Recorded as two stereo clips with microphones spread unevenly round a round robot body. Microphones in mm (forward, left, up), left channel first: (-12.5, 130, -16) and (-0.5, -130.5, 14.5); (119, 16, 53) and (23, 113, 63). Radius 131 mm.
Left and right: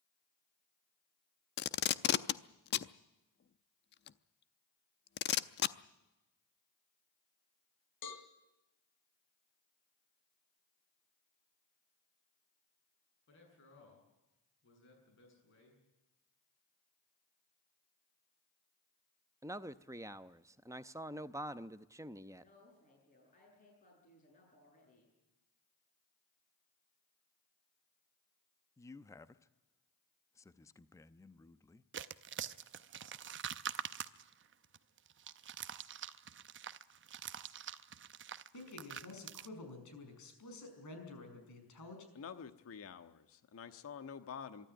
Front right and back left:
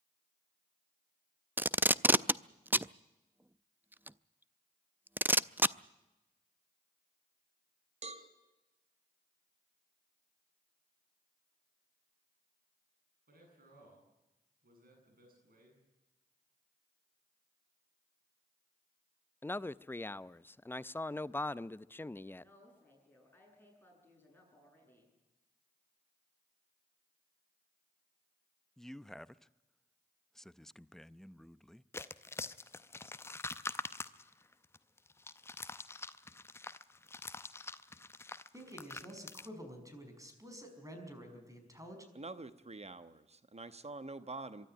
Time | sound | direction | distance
1.6 | tape being pulled | 55° left | 0.6 m
8.0 | a cowbell | 95° left | 2 m
13.3 | a man speaking | 140° left | 8 m
19.4 | a man speaking | 5° right | 0.5 m
22.4 | a woman speaking | 30° left | 9 m
28.8 | a man speaking | 35° left | 0.6 m
31.9 | tearing paper | 95° right | 0.6 m
38.5 | a man speaking | 70° left | 5.5 m
42.1 | a man speaking | 100° left | 1.1 m